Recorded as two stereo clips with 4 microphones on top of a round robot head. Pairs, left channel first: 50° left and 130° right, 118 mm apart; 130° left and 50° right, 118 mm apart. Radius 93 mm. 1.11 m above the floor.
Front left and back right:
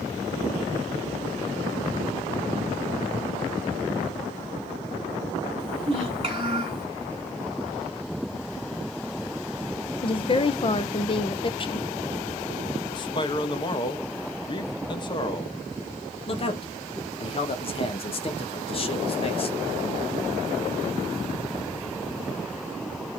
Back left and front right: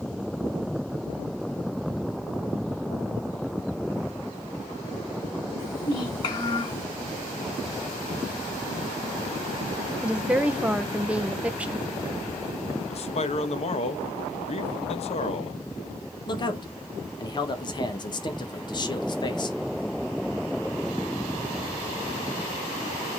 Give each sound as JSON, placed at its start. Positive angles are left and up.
{"t": 5.6, "sound": "a child speaking", "azimuth_deg": 180, "distance_m": 7.0}
{"t": 10.0, "sound": "a woman speaking", "azimuth_deg": 30, "distance_m": 0.7}
{"t": 12.9, "sound": "a man speaking", "azimuth_deg": 100, "distance_m": 1.3}
{"t": 16.3, "sound": "a man speaking", "azimuth_deg": 80, "distance_m": 1.4}